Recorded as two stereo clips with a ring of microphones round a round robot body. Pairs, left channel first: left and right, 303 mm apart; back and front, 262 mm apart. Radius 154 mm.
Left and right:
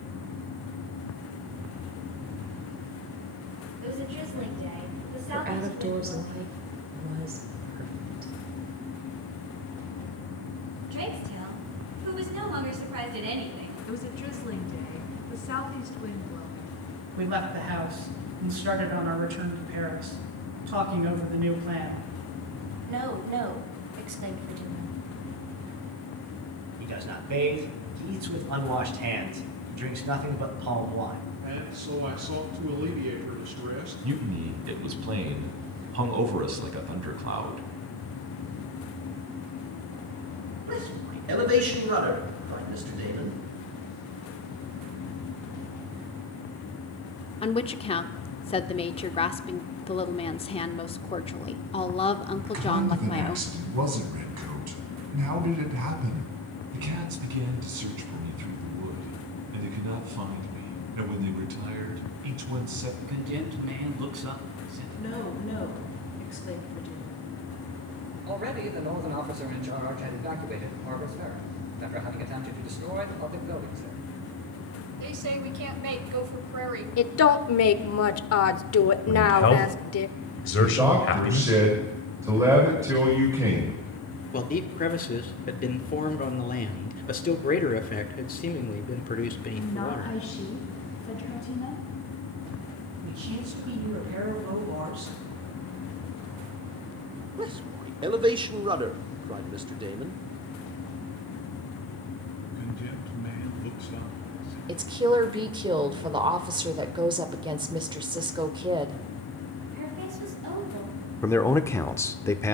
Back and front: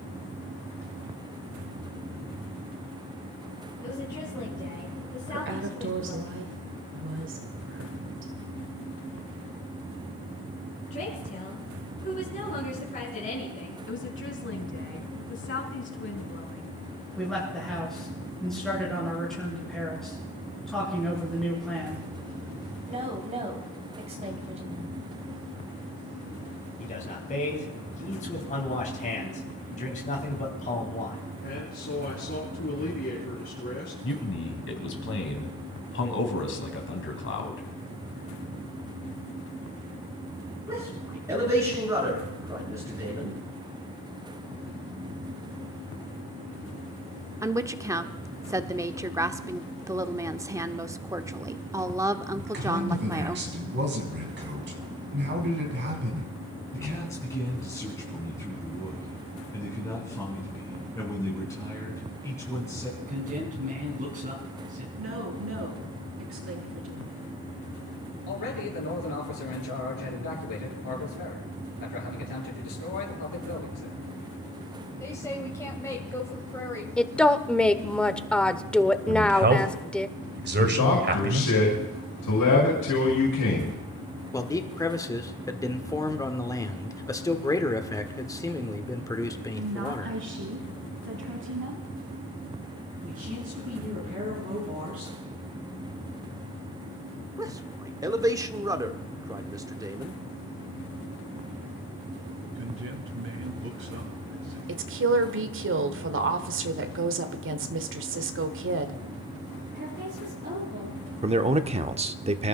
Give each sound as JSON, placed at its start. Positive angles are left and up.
{"t": 3.8, "sound": "a woman speaking", "azimuth_deg": -100, "distance_m": 6.0}
{"t": 5.3, "sound": "a woman speaking", "azimuth_deg": -35, "distance_m": 1.6}
{"t": 10.9, "sound": "a woman speaking", "azimuth_deg": -115, "distance_m": 6.5}
{"t": 13.9, "sound": "a woman speaking", "azimuth_deg": 140, "distance_m": 5.5}
{"t": 17.2, "sound": "a man speaking", "azimuth_deg": -90, "distance_m": 6.5}
{"t": 22.9, "sound": "a woman speaking", "azimuth_deg": -70, "distance_m": 2.5}
{"t": 26.8, "sound": "a man speaking", "azimuth_deg": -115, "distance_m": 3.5}
{"t": 31.4, "sound": "a man speaking", "azimuth_deg": -125, "distance_m": 9.0}
{"t": 34.0, "sound": "a man speaking", "azimuth_deg": -130, "distance_m": 2.5}
{"t": 40.7, "sound": "a man speaking", "azimuth_deg": -80, "distance_m": 7.5}
{"t": 47.4, "sound": "a woman speaking", "azimuth_deg": 60, "distance_m": 0.8}
{"t": 52.4, "sound": "a man speaking", "azimuth_deg": -55, "distance_m": 4.0}
{"t": 56.7, "sound": "a man speaking", "azimuth_deg": -100, "distance_m": 4.0}
{"t": 63.0, "sound": "a man speaking", "azimuth_deg": -65, "distance_m": 4.0}
{"t": 65.0, "sound": "a woman speaking", "azimuth_deg": 20, "distance_m": 4.0}
{"t": 68.3, "sound": "a man speaking", "azimuth_deg": -150, "distance_m": 6.5}
{"t": 75.0, "sound": "a woman speaking", "azimuth_deg": -100, "distance_m": 2.0}
{"t": 77.0, "sound": "a woman speaking", "azimuth_deg": 95, "distance_m": 1.1}
{"t": 79.1, "sound": "a man speaking", "azimuth_deg": 45, "distance_m": 2.0}
{"t": 80.6, "sound": "a man speaking", "azimuth_deg": -170, "distance_m": 6.0}
{"t": 84.3, "sound": "a man speaking", "azimuth_deg": 115, "distance_m": 1.5}
{"t": 89.6, "sound": "a woman speaking", "azimuth_deg": 20, "distance_m": 3.5}
{"t": 93.0, "sound": "a man speaking", "azimuth_deg": -65, "distance_m": 7.5}
{"t": 97.4, "sound": "a man speaking", "azimuth_deg": -50, "distance_m": 0.8}
{"t": 102.5, "sound": "a man speaking", "azimuth_deg": 35, "distance_m": 2.0}
{"t": 104.7, "sound": "a woman speaking", "azimuth_deg": -20, "distance_m": 1.3}
{"t": 109.7, "sound": "a woman speaking", "azimuth_deg": -60, "distance_m": 9.0}
{"t": 111.2, "sound": "a man speaking", "azimuth_deg": 20, "distance_m": 0.8}